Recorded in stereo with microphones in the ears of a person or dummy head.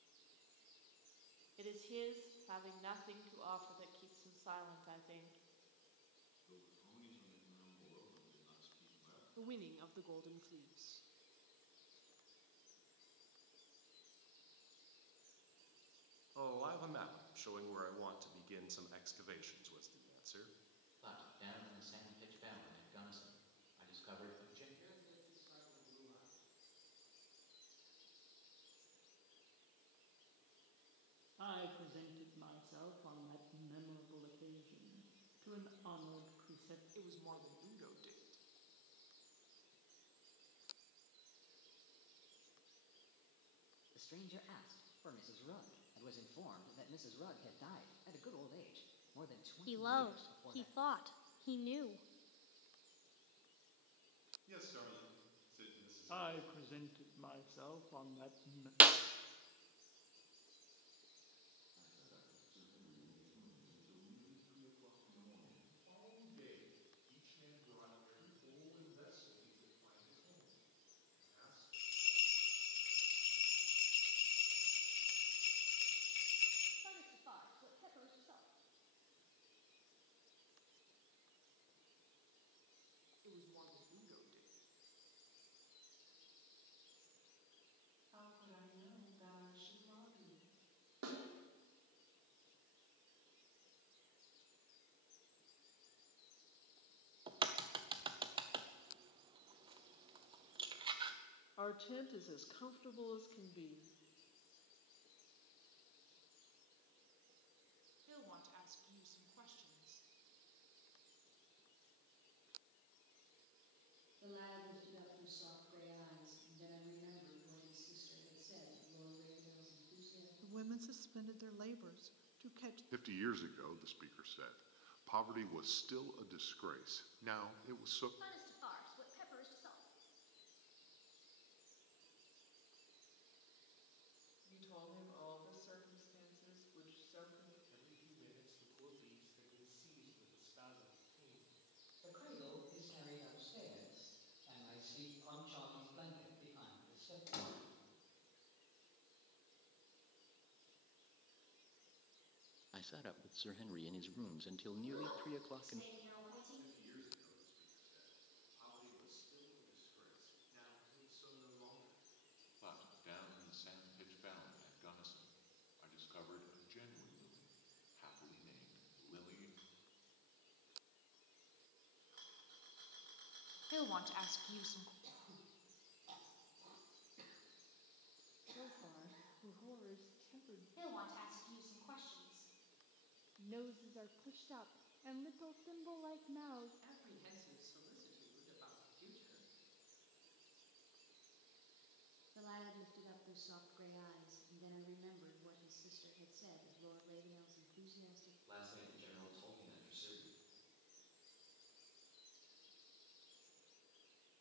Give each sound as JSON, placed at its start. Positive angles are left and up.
{"t": 1.6, "sound": "a woman speaking", "side_deg": -30, "distance_m": 1.0}
{"t": 6.5, "sound": "a man speaking", "side_deg": 30, "distance_m": 6.0}
{"t": 9.4, "sound": "a woman speaking", "side_deg": -80, "distance_m": 0.6}
{"t": 16.4, "sound": "a man speaking", "side_deg": -65, "distance_m": 1.2}
{"t": 21.0, "sound": "a man speaking", "side_deg": -25, "distance_m": 5.0}
{"t": 24.8, "sound": "a man speaking", "side_deg": -45, "distance_m": 5.0}
{"t": 31.4, "sound": "a woman speaking", "side_deg": -60, "distance_m": 1.0}
{"t": 37.0, "sound": "a woman speaking", "side_deg": -70, "distance_m": 1.6}
{"t": 44.0, "sound": "a man speaking", "side_deg": 55, "distance_m": 1.0}
{"t": 49.7, "sound": "a woman speaking", "side_deg": 55, "distance_m": 0.5}
{"t": 54.5, "sound": "a man speaking", "side_deg": -45, "distance_m": 3.5}
{"t": 56.1, "sound": "a woman speaking", "side_deg": 10, "distance_m": 0.8}
{"t": 58.8, "sound": "a clap", "side_deg": -10, "distance_m": 0.5}
{"t": 61.8, "sound": "a man speaking", "side_deg": -20, "distance_m": 3.0}
{"t": 65.7, "sound": "a man speaking", "side_deg": -50, "distance_m": 9.5}
{"t": 71.7, "sound": "a bell", "side_deg": 65, "distance_m": 1.6}
{"t": 76.8, "sound": "a woman speaking", "side_deg": -20, "distance_m": 0.9}
{"t": 83.2, "sound": "a woman speaking", "side_deg": -50, "distance_m": 1.0}
{"t": 88.1, "sound": "a woman speaking", "side_deg": -20, "distance_m": 4.5}
{"t": 91.0, "sound": "a snare drum", "side_deg": -80, "distance_m": 3.0}
{"t": 97.3, "sound": "a crack", "side_deg": -25, "distance_m": 0.7}
{"t": 101.6, "sound": "a woman speaking", "side_deg": 30, "distance_m": 0.8}
{"t": 108.1, "sound": "a woman speaking", "side_deg": -75, "distance_m": 1.7}
{"t": 114.2, "sound": "a woman speaking", "side_deg": -50, "distance_m": 4.0}
{"t": 120.4, "sound": "a woman speaking", "side_deg": -75, "distance_m": 0.7}
{"t": 122.9, "sound": "a man speaking", "side_deg": -55, "distance_m": 0.5}
{"t": 128.2, "sound": "a woman speaking", "side_deg": 60, "distance_m": 1.9}
{"t": 134.4, "sound": "a woman speaking", "side_deg": 40, "distance_m": 4.0}
{"t": 137.7, "sound": "a man speaking", "side_deg": -25, "distance_m": 2.5}
{"t": 142.0, "sound": "a man speaking", "side_deg": -15, "distance_m": 8.5}
{"t": 147.3, "sound": "a door slam", "side_deg": 55, "distance_m": 4.0}
{"t": 152.7, "sound": "a man speaking", "side_deg": 0, "distance_m": 0.7}
{"t": 154.8, "sound": "a woman speaking", "side_deg": -55, "distance_m": 8.5}
{"t": 156.6, "sound": "a man speaking", "side_deg": -85, "distance_m": 6.5}
{"t": 162.6, "sound": "a man speaking", "side_deg": 50, "distance_m": 3.0}
{"t": 169.6, "sound": "a rattle", "side_deg": -35, "distance_m": 1.3}
{"t": 173.7, "sound": "a woman speaking", "side_deg": 75, "distance_m": 1.1}
{"t": 175.0, "sound": "throat clearing", "side_deg": -40, "distance_m": 2.0}
{"t": 178.4, "sound": "a woman speaking", "side_deg": 5, "distance_m": 1.5}
{"t": 180.8, "sound": "a woman speaking", "side_deg": 20, "distance_m": 4.0}
{"t": 183.4, "sound": "a woman speaking", "side_deg": -15, "distance_m": 0.7}
{"t": 186.8, "sound": "a man speaking", "side_deg": -75, "distance_m": 3.5}
{"t": 192.3, "sound": "a woman speaking", "side_deg": -75, "distance_m": 1.3}
{"t": 198.5, "sound": "a man speaking", "side_deg": -20, "distance_m": 6.0}